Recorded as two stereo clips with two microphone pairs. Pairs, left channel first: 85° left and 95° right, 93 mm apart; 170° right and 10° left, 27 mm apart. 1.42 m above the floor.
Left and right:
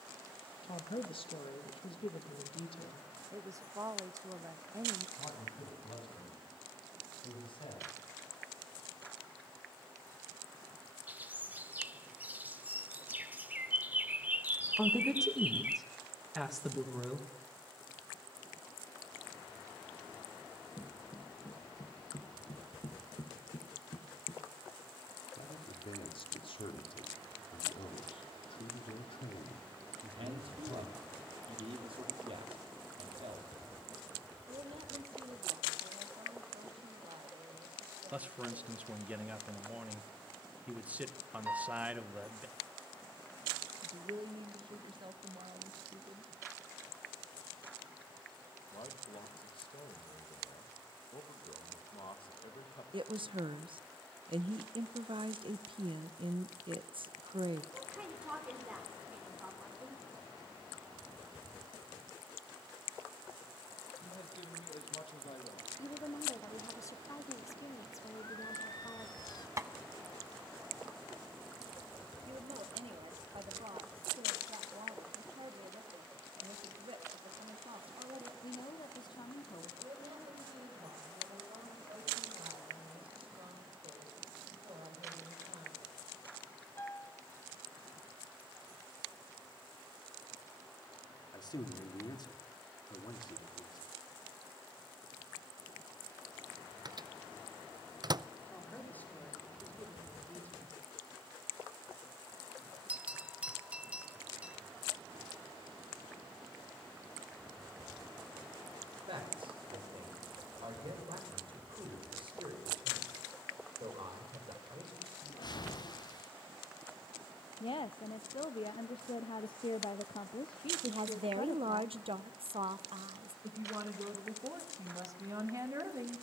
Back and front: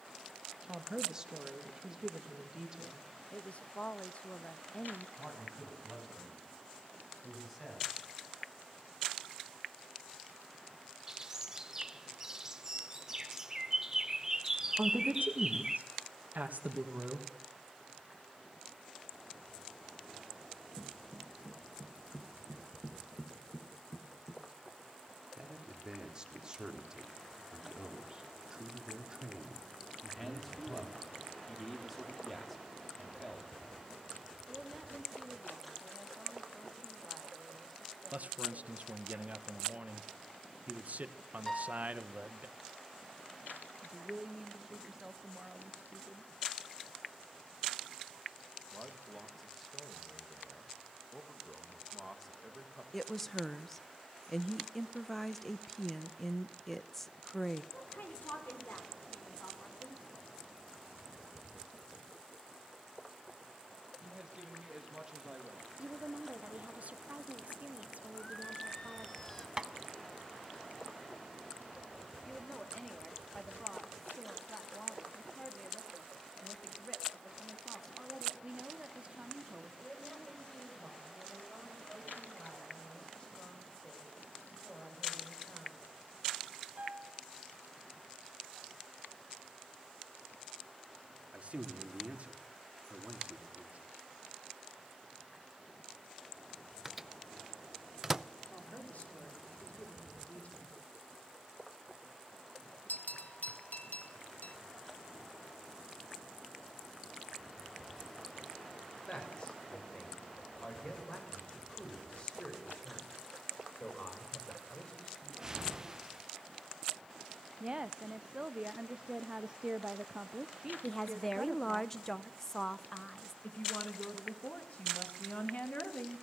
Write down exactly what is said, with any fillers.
I've heard the story, but please give it to me in detail. It was folly to elect any. Martin took it lovingly. Susan said. Are they good to eat? Asked the Boogaroo. That advanced with certainty and others truly well trained. He had his blood. He gave a sort of yes and felt. Thus, for instance, when getting up in the morning, he would sit on the side of the bed. Do you really mean to shoot yourself tomorrow, you stupid? Large blocks of stone were there, overgrown with moss of every color. It was hers, and he improvised a paean in its grave. What kind of talk is that? You have given me as much as I want. You will remember that we had a surprising experience when we began our college. You would know, anyways, by the broad, clear, black water, and hardly a liquid, and this is rich with the summer salt. Already, we know that this common cold. I seem to know the answer. I want to. Facts, I think, are yet lacking to prove mysterious things, though I have the highest. Yes, and if Sylvia understood how to steer by the compass, she has very large, dark, soft eyes. If you want to go to the fort, you must be on hand early.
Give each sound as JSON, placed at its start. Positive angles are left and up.
{"t": 0.6, "sound": "a woman speaking", "azimuth_deg": 70, "distance_m": 2.5}
{"t": 3.3, "sound": "a woman speaking", "azimuth_deg": -145, "distance_m": 0.5}
{"t": 5.2, "sound": "a man speaking", "azimuth_deg": 100, "distance_m": 10.0}
{"t": 11.1, "sound": "a bird", "azimuth_deg": -40, "distance_m": 1.2}
{"t": 14.8, "sound": "a woman speaking", "azimuth_deg": -10, "distance_m": 2.0}
{"t": 20.8, "sound": "footsteps", "azimuth_deg": 135, "distance_m": 1.6}
{"t": 25.4, "sound": "a man speaking", "azimuth_deg": 65, "distance_m": 3.0}
{"t": 30.0, "sound": "a man speaking", "azimuth_deg": -90, "distance_m": 3.5}
{"t": 34.5, "sound": "a woman speaking", "azimuth_deg": -85, "distance_m": 2.5}
{"t": 38.1, "sound": "a man speaking", "azimuth_deg": -20, "distance_m": 1.3}
{"t": 41.5, "sound": "a piano", "azimuth_deg": -115, "distance_m": 1.2}
{"t": 43.8, "sound": "a woman speaking", "azimuth_deg": -70, "distance_m": 1.6}
{"t": 48.7, "sound": "a man speaking", "azimuth_deg": 100, "distance_m": 2.5}
{"t": 52.9, "sound": "a woman speaking", "azimuth_deg": -95, "distance_m": 0.7}
{"t": 57.7, "sound": "a woman speaking", "azimuth_deg": -175, "distance_m": 5.5}
{"t": 64.0, "sound": "a man speaking", "azimuth_deg": 70, "distance_m": 2.0}
{"t": 65.8, "sound": "a woman speaking", "azimuth_deg": 30, "distance_m": 1.3}
{"t": 68.1, "sound": "singing", "azimuth_deg": 110, "distance_m": 1.9}
{"t": 69.6, "sound": "tapping", "azimuth_deg": -50, "distance_m": 1.1}
{"t": 72.2, "sound": "a woman speaking", "azimuth_deg": -100, "distance_m": 2.5}
{"t": 78.4, "sound": "a woman speaking", "azimuth_deg": 45, "distance_m": 1.2}
{"t": 79.8, "sound": "a woman speaking", "azimuth_deg": -115, "distance_m": 6.5}
{"t": 86.8, "sound": "a piano", "azimuth_deg": 20, "distance_m": 1.0}
{"t": 91.3, "sound": "a man speaking", "azimuth_deg": 40, "distance_m": 2.5}
{"t": 96.8, "sound": "a microwave", "azimuth_deg": -65, "distance_m": 0.5}
{"t": 98.5, "sound": "a woman speaking", "azimuth_deg": 155, "distance_m": 4.5}
{"t": 102.9, "sound": "a bell", "azimuth_deg": -175, "distance_m": 1.4}
{"t": 109.1, "sound": "a man speaking", "azimuth_deg": -120, "distance_m": 7.0}
{"t": 115.2, "sound": "a whoosh", "azimuth_deg": 65, "distance_m": 0.6}
{"t": 117.6, "sound": "a woman speaking", "azimuth_deg": 55, "distance_m": 0.5}
{"t": 120.8, "sound": "a woman speaking", "azimuth_deg": -100, "distance_m": 0.8}
{"t": 123.4, "sound": "a woman speaking", "azimuth_deg": -150, "distance_m": 3.0}